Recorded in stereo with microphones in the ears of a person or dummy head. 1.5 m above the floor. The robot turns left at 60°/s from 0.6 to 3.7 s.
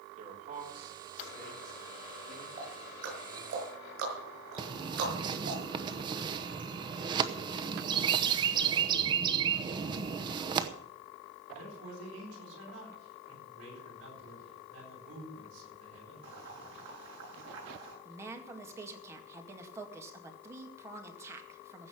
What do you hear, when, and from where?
0.2 s a man speaking: 40° right (ahead or behind), 4.5 m; by 2.5 s 70° left (ahead or behind), 4.5 m
2.6 s ticking: 35° right (ahead or behind), 6.5 m; by 5.6 s 70° right (ahead or behind), 6.5 m
4.6 s a bird: 30° right (ahead or behind), 0.9 m
11.5 s a man speaking: 90° right, 9.5 m
16.2 s boiling: 80° right, 8 m
18.1 s a woman speaking: 20° right (ahead or behind), 2 m